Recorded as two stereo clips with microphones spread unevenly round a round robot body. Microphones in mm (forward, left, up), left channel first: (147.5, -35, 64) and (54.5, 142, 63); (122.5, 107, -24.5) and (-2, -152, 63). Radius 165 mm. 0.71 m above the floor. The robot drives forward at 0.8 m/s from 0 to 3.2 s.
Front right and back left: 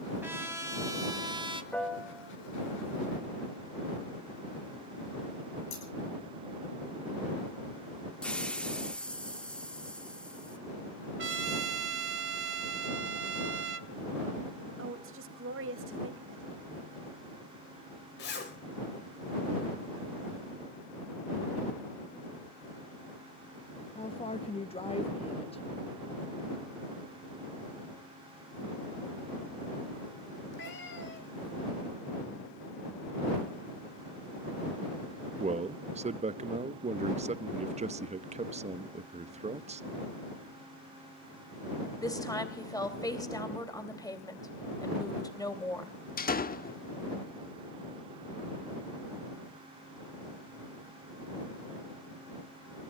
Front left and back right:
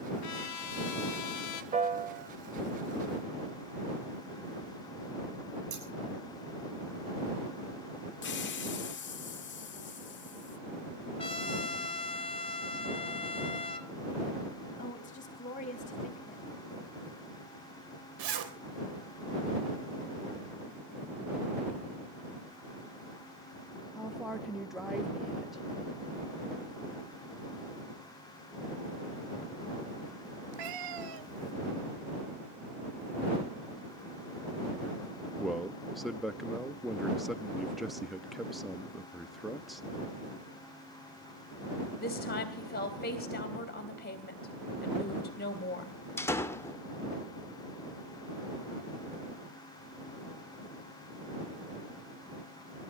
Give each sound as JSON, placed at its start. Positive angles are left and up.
{"t": 0.2, "sound": "a trumpet", "azimuth_deg": 35, "distance_m": 3.5}
{"t": 1.7, "sound": "a piano", "azimuth_deg": -145, "distance_m": 0.5}
{"t": 5.7, "sound": "scissors", "azimuth_deg": -85, "distance_m": 7.5}
{"t": 8.2, "sound": "a hiss", "azimuth_deg": 20, "distance_m": 1.8}
{"t": 11.2, "sound": "a trumpet", "azimuth_deg": 130, "distance_m": 1.2}
{"t": 14.8, "sound": "a woman speaking", "azimuth_deg": 130, "distance_m": 4.0}
{"t": 18.2, "sound": "a zipper", "azimuth_deg": -110, "distance_m": 3.5}
{"t": 23.9, "sound": "a woman speaking", "azimuth_deg": -10, "distance_m": 1.0}
{"t": 30.5, "sound": "a cat meowing", "azimuth_deg": -110, "distance_m": 1.2}
{"t": 35.4, "sound": "a man speaking", "azimuth_deg": 125, "distance_m": 0.8}
{"t": 42.0, "sound": "a woman speaking", "azimuth_deg": 10, "distance_m": 3.5}
{"t": 46.2, "sound": "a door slam", "azimuth_deg": -15, "distance_m": 1.0}